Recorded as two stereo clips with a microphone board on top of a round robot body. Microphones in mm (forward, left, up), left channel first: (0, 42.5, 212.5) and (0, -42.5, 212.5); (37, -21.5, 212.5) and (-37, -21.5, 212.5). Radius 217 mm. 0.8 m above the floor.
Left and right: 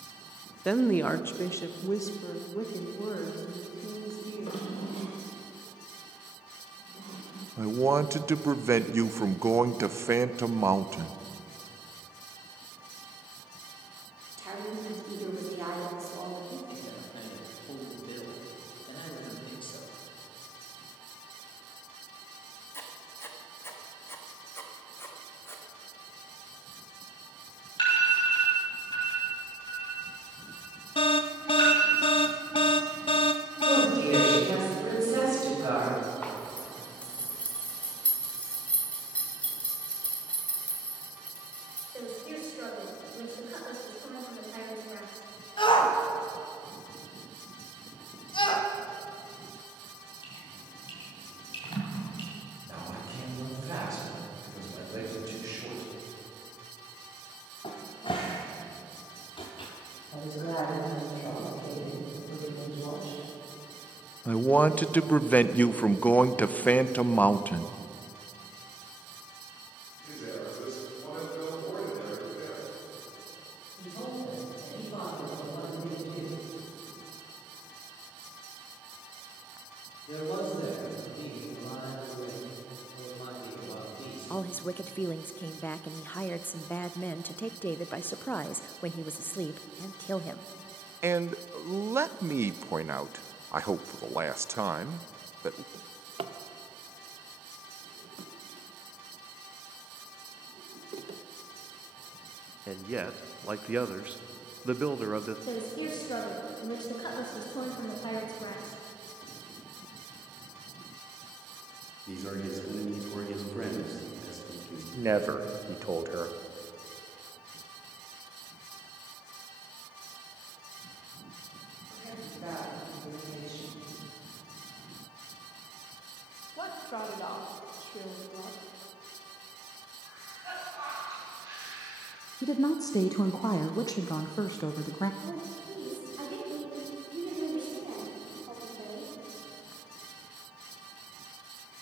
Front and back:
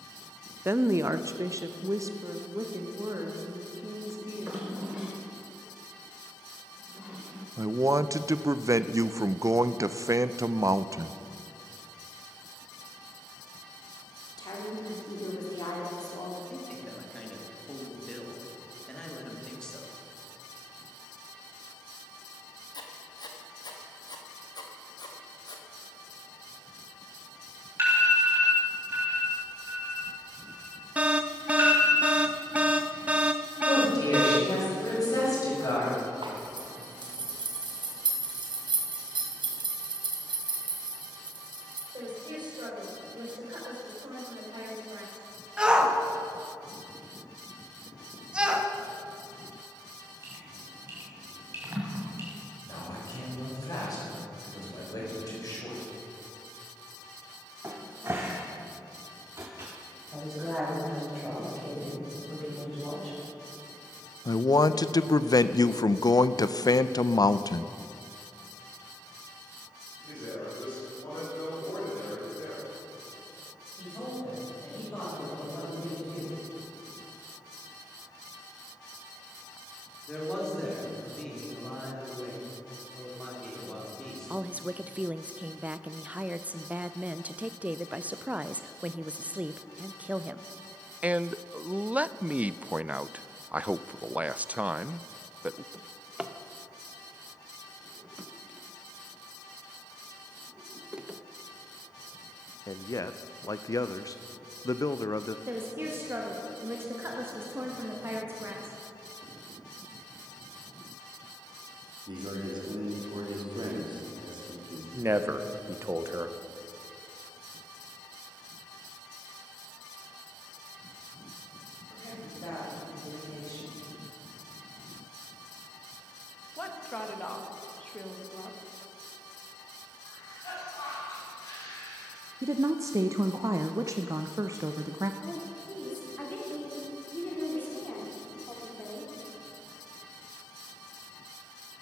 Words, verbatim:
Then the archbishop whispered wicked words in the king's ear. I wanted to prevent you from going to Phantom Mountain. Tyrant and Peter was the eye of us all. It's got a kind of cold bill, and I wouldn't think so. Oh dear, she has the princess to guard. I wanted to prevent you from going to Phantom Mountain. All his wicked feelings came back, and he hired some bad men to take David by surprise when he was asleep and kill him. And let me point out, I hope for the last time, that and yet, like the others, the builder of the There was fierce struggle in which the cutlass was torn from the pirate's grasp. These are his wounds for his friends. Never, he told her. What trotted off? Shrilled Gluck. He did not stay to inquire which had gone first over the ground. Oh, please, I didn't mean to. You didn't understand.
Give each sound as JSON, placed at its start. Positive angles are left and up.
{"t": 0.7, "sound": "a woman speaking", "azimuth_deg": 165, "distance_m": 0.7}
{"t": 4.3, "sound": "a drawer", "azimuth_deg": 105, "distance_m": 0.6}
{"t": 7.6, "sound": "a man speaking", "azimuth_deg": -145, "distance_m": 0.6}
{"t": 14.4, "sound": "a woman speaking", "azimuth_deg": -30, "distance_m": 2.5}
{"t": 16.5, "sound": "a man speaking", "azimuth_deg": 80, "distance_m": 2.5}
{"t": 22.7, "sound": "writing", "azimuth_deg": 25, "distance_m": 1.4}
{"t": 27.8, "sound": "an alarm", "azimuth_deg": 120, "distance_m": 6.5}
{"t": 30.9, "sound": "an alarm", "azimuth_deg": 105, "distance_m": 0.5}
{"t": 33.7, "sound": "a woman speaking", "azimuth_deg": -40, "distance_m": 6.0}
{"t": 36.2, "sound": "a zipper", "azimuth_deg": 165, "distance_m": 1.3}
{"t": 41.9, "sound": "a woman speaking", "azimuth_deg": -160, "distance_m": 4.0}
{"t": 45.6, "sound": "a shout", "azimuth_deg": 105, "distance_m": 1.9}
{"t": 50.2, "sound": "dripping", "azimuth_deg": 120, "distance_m": 2.5}
{"t": 52.6, "sound": "a man speaking", "azimuth_deg": -40, "distance_m": 5.0}
{"t": 57.6, "sound": "a cupboard door", "azimuth_deg": 120, "distance_m": 0.7}
{"t": 60.1, "sound": "a woman speaking", "azimuth_deg": 90, "distance_m": 5.0}
{"t": 64.2, "sound": "a man speaking", "azimuth_deg": 20, "distance_m": 0.6}
{"t": 70.0, "sound": "a man speaking", "azimuth_deg": 20, "distance_m": 5.5}
{"t": 73.8, "sound": "a man speaking", "azimuth_deg": 65, "distance_m": 6.0}
{"t": 80.1, "sound": "a man speaking", "azimuth_deg": 80, "distance_m": 3.5}
{"t": 84.3, "sound": "a woman speaking", "azimuth_deg": 130, "distance_m": 0.6}
{"t": 91.0, "sound": "a man speaking", "azimuth_deg": -120, "distance_m": 0.5}
{"t": 95.7, "sound": "a drawer", "azimuth_deg": -100, "distance_m": 0.6}
{"t": 102.7, "sound": "a man speaking", "azimuth_deg": -20, "distance_m": 0.6}
{"t": 105.5, "sound": "a woman speaking", "azimuth_deg": 120, "distance_m": 1.6}
{"t": 112.1, "sound": "a man speaking", "azimuth_deg": 180, "distance_m": 3.0}
{"t": 114.9, "sound": "a man speaking", "azimuth_deg": -135, "distance_m": 1.1}
{"t": 121.9, "sound": "a woman speaking", "azimuth_deg": -40, "distance_m": 5.0}
{"t": 126.6, "sound": "a woman speaking", "azimuth_deg": 70, "distance_m": 1.9}
{"t": 130.1, "sound": "a cough", "azimuth_deg": -40, "distance_m": 6.5}
{"t": 132.4, "sound": "a woman speaking", "azimuth_deg": 135, "distance_m": 0.6}
{"t": 135.2, "sound": "a woman speaking", "azimuth_deg": -65, "distance_m": 4.0}